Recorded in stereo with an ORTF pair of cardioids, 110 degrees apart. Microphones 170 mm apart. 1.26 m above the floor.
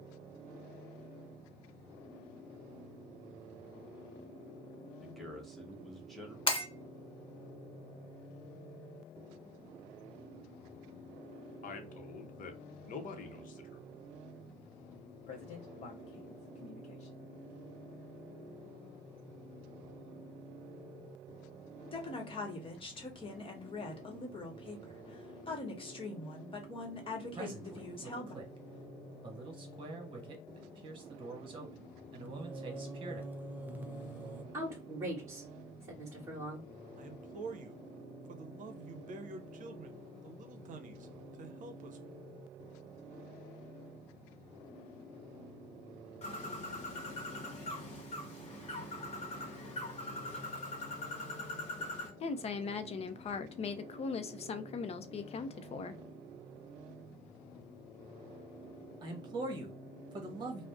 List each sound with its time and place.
5.0 s a man speaking: straight ahead, 1.2 m
6.5 s breaking glass: 30° left, 1.6 m
11.6 s a man speaking: 55° left, 0.8 m
15.3 s a man speaking: 45° left, 0.6 m
21.9 s a woman speaking: 30° left, 1.1 m
27.3 s a man speaking: 30° right, 1.3 m
32.2 s singing: 10° right, 0.5 m
34.5 s a woman speaking: 20° right, 1.1 m
37.0 s a man speaking: 50° right, 0.8 m
46.2 s a bird: 40° left, 1.0 m
52.2 s a woman speaking: 40° left, 0.5 m
59.0 s a man speaking: 25° right, 1.3 m